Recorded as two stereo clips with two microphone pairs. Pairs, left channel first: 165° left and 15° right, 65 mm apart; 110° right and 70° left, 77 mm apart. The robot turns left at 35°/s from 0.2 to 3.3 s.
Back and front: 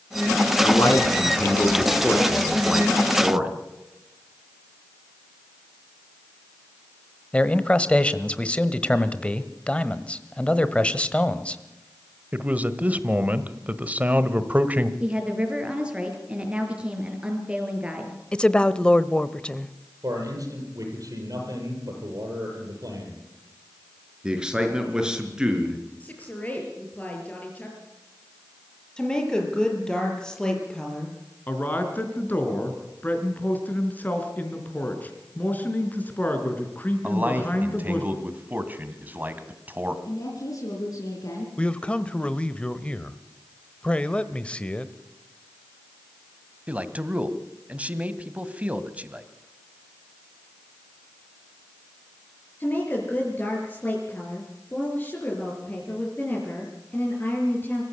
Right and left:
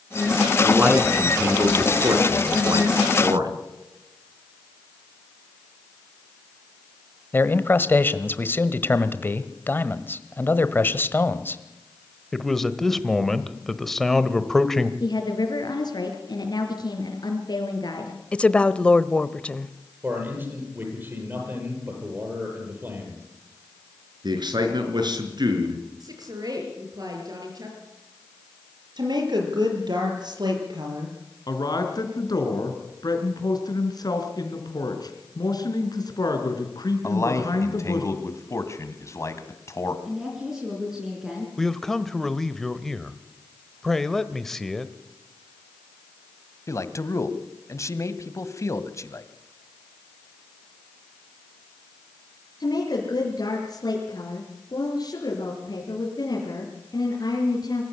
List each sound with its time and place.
0.6 s a man speaking: 145° left, 4 m; by 3.5 s 50° left, 4 m
7.3 s a man speaking: 145° right, 1.2 m
12.3 s a man speaking: 30° right, 1.3 m
15.0 s a woman speaking: 90° right, 5 m
18.3 s a woman speaking: 160° right, 0.9 m
20.0 s a man speaking: 10° left, 8 m
24.2 s a man speaking: 60° left, 4.5 m
26.0 s a woman speaking: 100° left, 6.5 m
29.0 s a woman speaking: 85° left, 6 m
31.5 s a man speaking: 135° right, 4.5 m
37.0 s a man speaking: 70° right, 2.5 m
40.0 s a woman speaking: 150° left, 4.5 m
41.6 s a man speaking: 170° left, 1.1 m
46.7 s a man speaking: 80° right, 1.6 m
52.6 s a woman speaking: 135° right, 4.5 m